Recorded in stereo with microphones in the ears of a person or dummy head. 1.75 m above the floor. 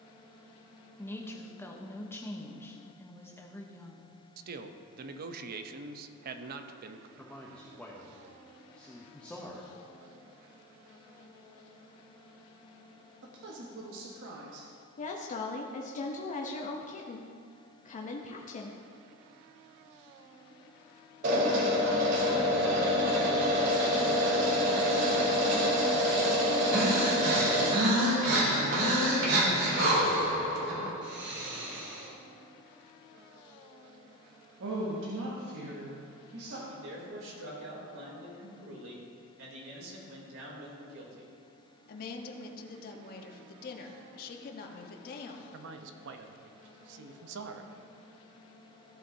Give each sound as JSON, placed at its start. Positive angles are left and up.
{"t": 1.0, "sound": "a woman speaking", "side_deg": 20, "distance_m": 0.9}
{"t": 4.4, "sound": "a man speaking", "side_deg": -60, "distance_m": 0.6}
{"t": 7.2, "sound": "a man speaking", "side_deg": 15, "distance_m": 0.7}
{"t": 13.2, "sound": "a woman speaking", "side_deg": -60, "distance_m": 1.1}
{"t": 15.0, "sound": "a woman speaking", "side_deg": 45, "distance_m": 0.7}
{"t": 21.2, "sound": "a drill", "side_deg": -70, "distance_m": 3.0}
{"t": 26.7, "sound": "breathing", "side_deg": -80, "distance_m": 3.0}
{"t": 31.0, "sound": "snoring", "side_deg": -60, "distance_m": 3.0}
{"t": 34.6, "sound": "a woman speaking", "side_deg": -70, "distance_m": 1.6}
{"t": 36.7, "sound": "a man speaking", "side_deg": -85, "distance_m": 3.0}
{"t": 41.9, "sound": "a woman speaking", "side_deg": 45, "distance_m": 1.1}
{"t": 45.5, "sound": "a man speaking", "side_deg": -60, "distance_m": 0.8}